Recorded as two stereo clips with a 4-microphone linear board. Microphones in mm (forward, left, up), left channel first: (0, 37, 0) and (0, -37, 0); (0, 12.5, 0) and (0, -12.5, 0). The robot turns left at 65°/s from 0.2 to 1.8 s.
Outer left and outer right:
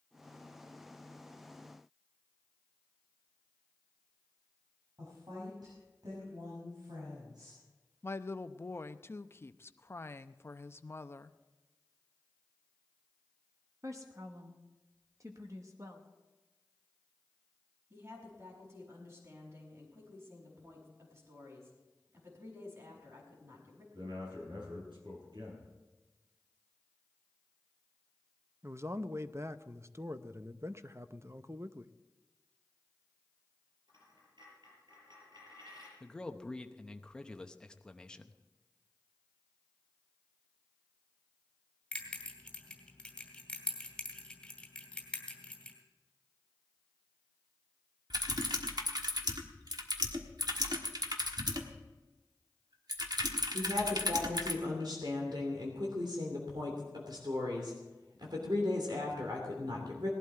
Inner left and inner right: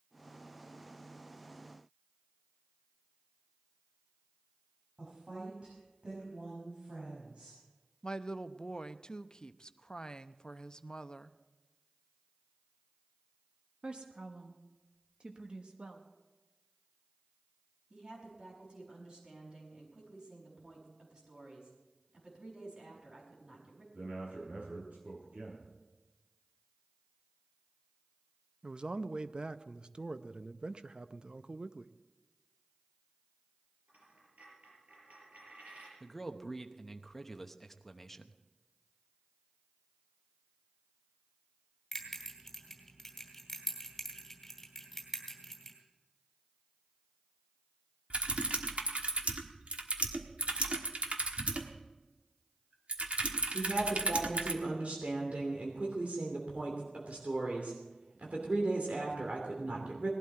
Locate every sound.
5.0 s a woman speaking: 65° right (ahead or behind), 6 m
8.0 s a woman speaking: 30° left (ahead or behind), 0.6 m
13.8 s a woman speaking: 45° right (ahead or behind), 1.1 m
17.9 s a woman speaking: 45° right (ahead or behind), 5 m
23.9 s a man speaking: 85° right, 9.5 m
28.6 s a man speaking: 40° right (ahead or behind), 0.5 m
33.9 s a dropped coin: 85° right, 5.5 m
36.0 s a man speaking: 10° left (ahead or behind), 0.8 m
41.9 s a bell: 10° left (ahead or behind), 3 m
48.1 s typing on a keyboard: 65° right (ahead or behind), 1.3 m
53.5 s a woman speaking: 75° right (ahead or behind), 3 m